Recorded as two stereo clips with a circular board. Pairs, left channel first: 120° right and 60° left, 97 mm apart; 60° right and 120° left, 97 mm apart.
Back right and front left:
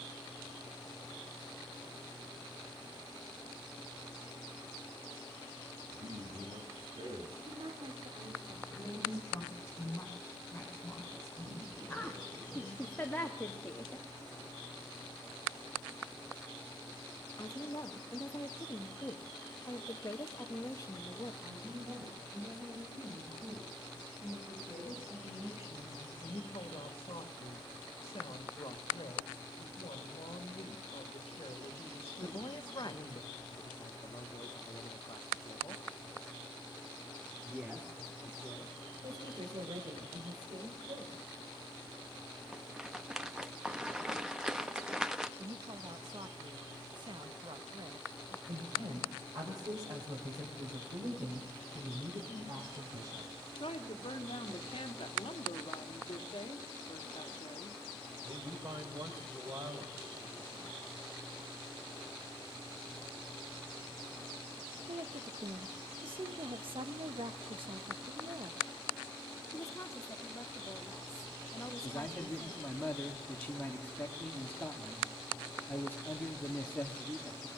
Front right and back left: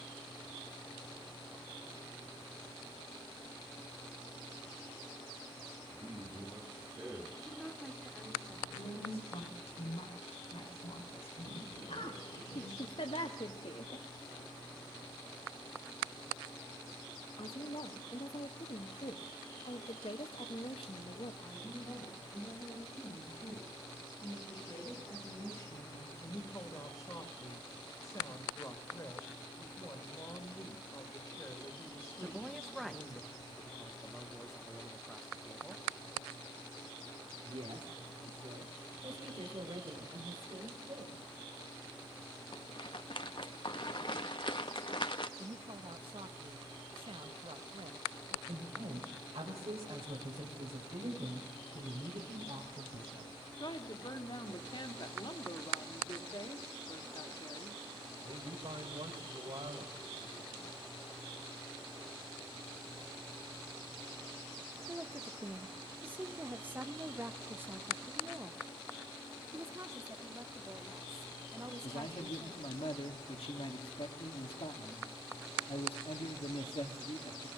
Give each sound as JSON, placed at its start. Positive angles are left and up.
{"t": 5.9, "sound": "a man speaking", "azimuth_deg": 45, "distance_m": 9.0}
{"t": 7.4, "sound": "a woman speaking", "azimuth_deg": 25, "distance_m": 2.5}
{"t": 8.7, "sound": "a woman speaking", "azimuth_deg": -55, "distance_m": 9.5}
{"t": 11.9, "sound": "a woman speaking", "azimuth_deg": -50, "distance_m": 1.9}
{"t": 17.4, "sound": "a woman speaking", "azimuth_deg": -65, "distance_m": 1.5}
{"t": 21.4, "sound": "a woman speaking", "azimuth_deg": 0, "distance_m": 9.0}
{"t": 26.2, "sound": "a man speaking", "azimuth_deg": -110, "distance_m": 1.8}
{"t": 32.2, "sound": "a man speaking", "azimuth_deg": -150, "distance_m": 1.0}
{"t": 37.4, "sound": "a man speaking", "azimuth_deg": 140, "distance_m": 3.0}
{"t": 39.0, "sound": "a woman speaking", "azimuth_deg": 85, "distance_m": 4.5}
{"t": 42.5, "sound": "a rattle", "azimuth_deg": -25, "distance_m": 0.8}
{"t": 45.4, "sound": "a man speaking", "azimuth_deg": 100, "distance_m": 0.8}
{"t": 48.5, "sound": "a woman speaking", "azimuth_deg": 100, "distance_m": 4.5}
{"t": 53.6, "sound": "a woman speaking", "azimuth_deg": -100, "distance_m": 1.9}
{"t": 58.2, "sound": "a man speaking", "azimuth_deg": 105, "distance_m": 5.5}
{"t": 64.9, "sound": "a woman speaking", "azimuth_deg": 50, "distance_m": 1.1}
{"t": 69.5, "sound": "a woman speaking", "azimuth_deg": -175, "distance_m": 1.6}
{"t": 71.8, "sound": "a man speaking", "azimuth_deg": -50, "distance_m": 2.0}